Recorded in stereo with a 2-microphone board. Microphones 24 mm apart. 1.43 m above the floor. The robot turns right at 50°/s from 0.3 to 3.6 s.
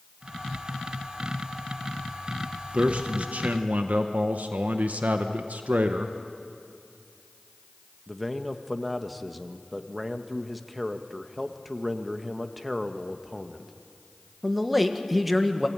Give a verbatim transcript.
Thurston's chin went up also, and he sat a bit straighter. The vein of fanaticism that ran through his character helped to render him a terrible opponent. From the lake, he journeyed west.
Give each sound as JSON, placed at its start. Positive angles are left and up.
{"t": 2.7, "sound": "a man speaking", "azimuth_deg": -130, "distance_m": 1.2}
{"t": 8.1, "sound": "a man speaking", "side_deg": 0, "distance_m": 1.4}
{"t": 14.4, "sound": "a man speaking", "side_deg": 0, "distance_m": 1.7}